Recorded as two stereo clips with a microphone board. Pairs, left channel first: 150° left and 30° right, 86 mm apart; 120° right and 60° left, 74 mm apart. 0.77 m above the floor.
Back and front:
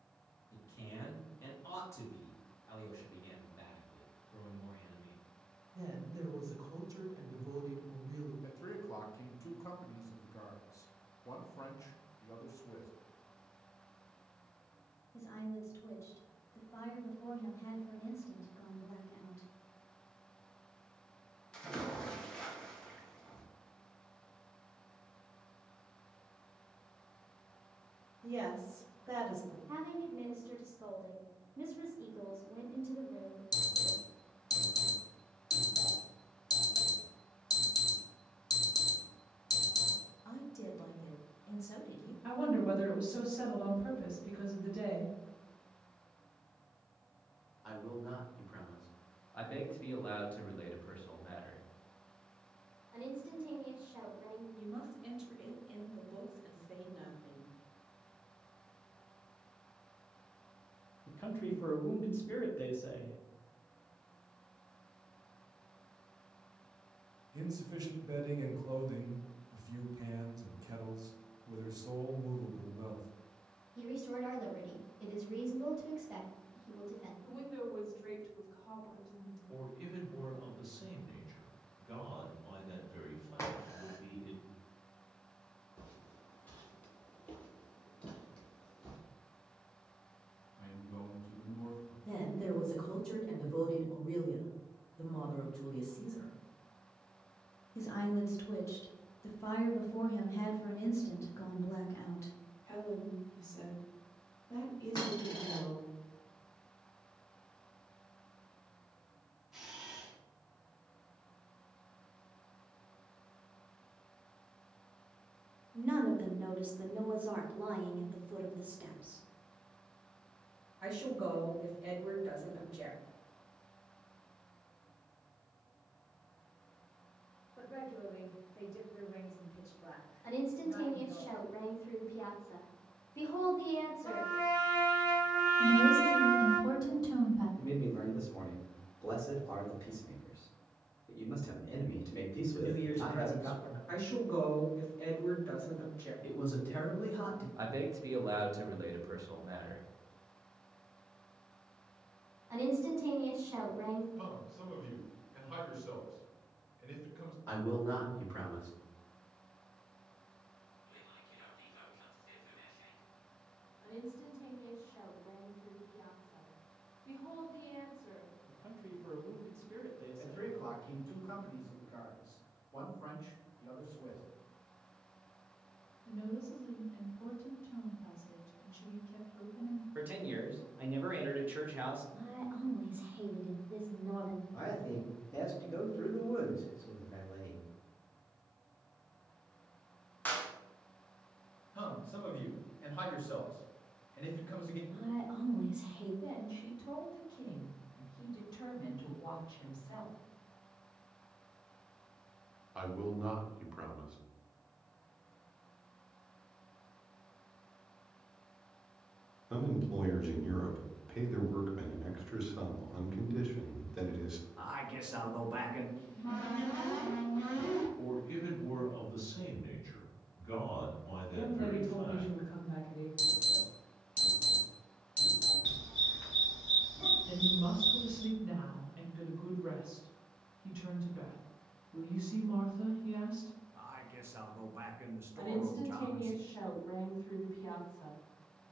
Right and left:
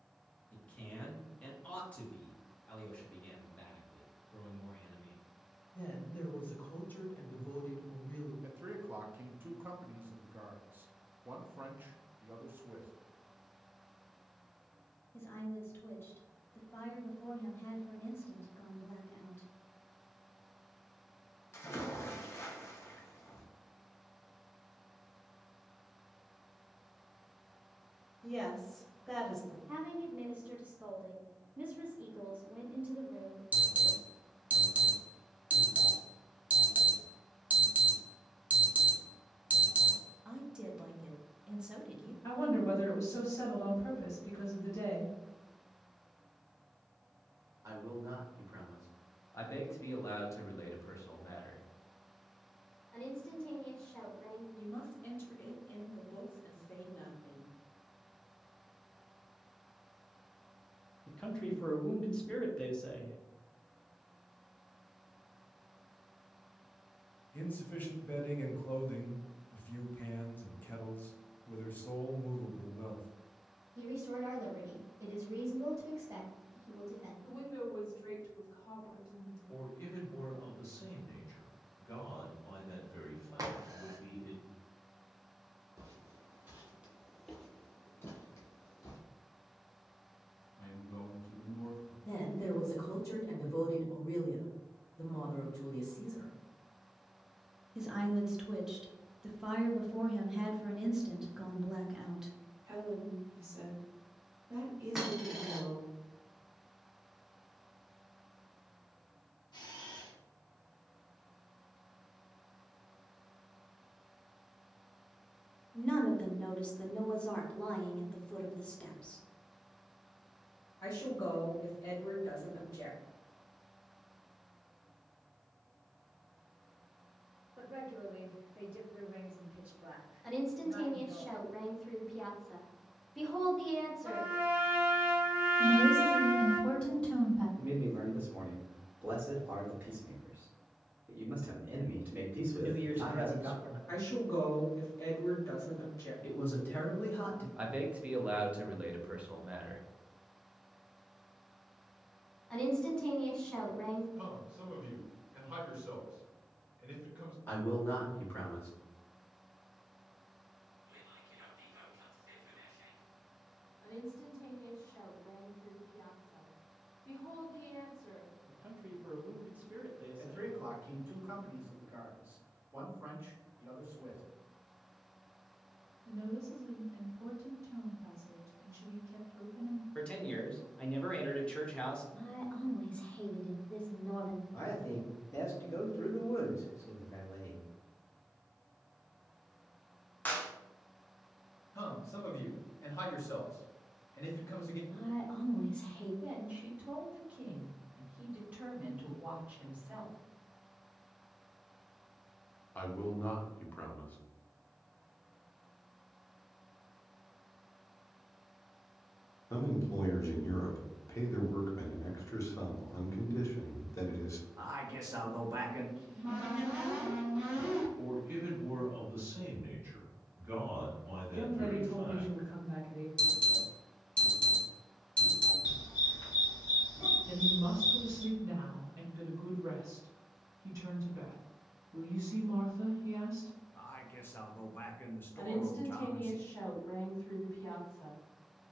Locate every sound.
0.5 s a man speaking: straight behind, 1.0 m
5.8 s a woman speaking: 65° right, 0.7 m
8.4 s a man speaking: 115° left, 0.5 m
15.1 s a woman speaking: 165° right, 0.7 m
21.5 s a splash: 135° right, 0.6 m
28.2 s a woman speaking: 40° right, 0.7 m
29.7 s a woman speaking: 10° left, 1.1 m
33.5 s an alarm: 125° left, 0.6 m
40.2 s a woman speaking: 135° left, 0.6 m
42.2 s a woman speaking: 100° right, 1.4 m
47.6 s a man speaking: 65° left, 1.2 m
49.3 s a man speaking: 145° right, 0.6 m
52.9 s a woman speaking: 75° right, 0.7 m
54.5 s a woman speaking: 110° right, 0.7 m
61.1 s a man speaking: 175° left, 0.7 m
67.3 s a man speaking: 60° right, 0.6 m
73.8 s a woman speaking: 50° left, 1.4 m
77.2 s a woman speaking: 125° right, 1.3 m
79.5 s a man speaking: 120° right, 1.3 m
83.4 s a crack: 95° left, 0.6 m
85.8 s footsteps: 80° left, 1.1 m; by 89.0 s 130° right, 1.2 m
90.6 s a man speaking: 165° right, 2.0 m
92.0 s a woman speaking: 135° right, 0.8 m
97.8 s a woman speaking: 140° left, 0.7 m
102.7 s a woman speaking: 110° left, 1.4 m
105.0 s a dropped coin: 145° left, 1.1 m
109.5 s a camera shutter: 115° right, 0.7 m
115.7 s a woman speaking: 75° right, 0.6 m
120.8 s a woman speaking: 110° right, 0.8 m
127.6 s a woman speaking: 115° left, 1.3 m
130.2 s a woman speaking: 155° left, 0.8 m
134.1 s a trumpet: 110° left, 0.7 m
135.6 s a woman speaking: 170° left, 1.6 m
137.6 s a man speaking: 125° left, 1.1 m
142.5 s a man speaking: 110° left, 0.7 m
143.9 s a woman speaking: 155° right, 1.5 m
146.2 s a woman speaking: 165° right, 0.9 m
147.6 s a man speaking: 5° right, 0.5 m
152.5 s a woman speaking: 50° right, 1.0 m
154.2 s a man speaking: 50° left, 1.0 m
157.5 s a man speaking: 160° right, 1.3 m
160.8 s whispering: 105° left, 1.7 m
163.8 s a woman speaking: 160° right, 1.8 m
168.5 s a man speaking: 10° left, 0.8 m
170.2 s a man speaking: 115° left, 1.7 m
176.1 s a woman speaking: 95° left, 1.3 m
179.9 s a man speaking: 70° right, 0.6 m
182.1 s a woman speaking: 75° right, 0.5 m
184.5 s a man speaking: 160° right, 0.9 m
190.2 s a clap: 160° right, 0.6 m
191.8 s a man speaking: 150° right, 1.0 m
194.9 s a woman speaking: 85° right, 0.7 m
196.2 s a woman speaking: 125° left, 1.4 m
202.8 s a man speaking: 100° right, 0.5 m
209.5 s a man speaking: 115° right, 0.6 m
214.6 s a man speaking: 45° left, 0.8 m
215.9 s a cupboard door: 120° left, 0.9 m
218.0 s a man speaking: 105° left, 1.5 m
221.3 s a woman speaking: 120° left, 1.4 m
223.2 s an alarm: 70° right, 1.1 m
225.6 s a dog barking: 130° right, 1.1 m
227.2 s a woman speaking: 40° left, 1.5 m
233.8 s a man speaking: 75° right, 0.5 m
235.4 s a woman speaking: 165° right, 1.8 m